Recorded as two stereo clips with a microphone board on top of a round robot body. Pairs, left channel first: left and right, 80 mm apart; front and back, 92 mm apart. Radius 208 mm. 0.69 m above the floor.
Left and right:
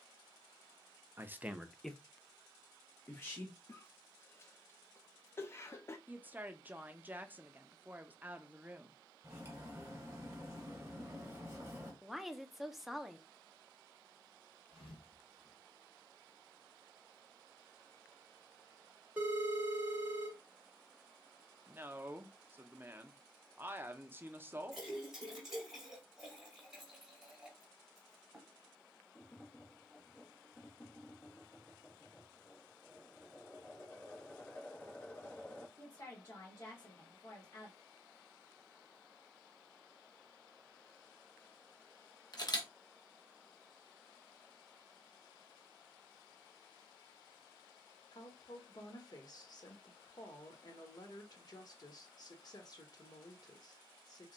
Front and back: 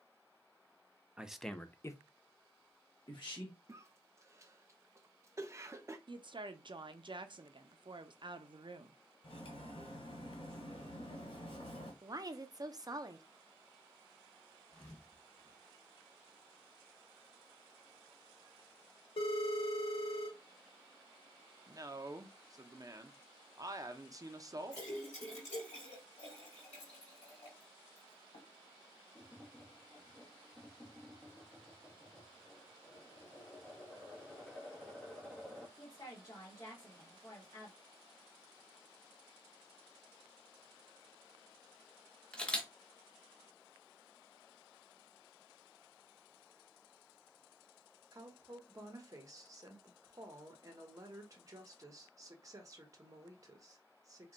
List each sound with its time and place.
1.2 s a man speaking: 115° right, 0.7 m; by 3.6 s 35° left, 1.3 m
3.7 s a cough: 135° left, 0.6 m
6.1 s a woman speaking: 155° right, 0.6 m
9.2 s cutlery clinking: 30° right, 1.2 m
12.0 s a woman speaking: 175° right, 0.6 m
14.7 s a thud: 70° left, 0.6 m
19.2 s a phone ringing: 25° right, 1.0 m
21.7 s a man speaking: 145° right, 0.7 m
24.7 s a splash: 5° right, 1.0 m
29.1 s tapping: 65° left, 1.2 m
35.8 s a woman speaking: 45° left, 1.6 m
42.3 s a camera shutter: 75° left, 1.0 m
48.1 s a woman speaking: 125° left, 0.9 m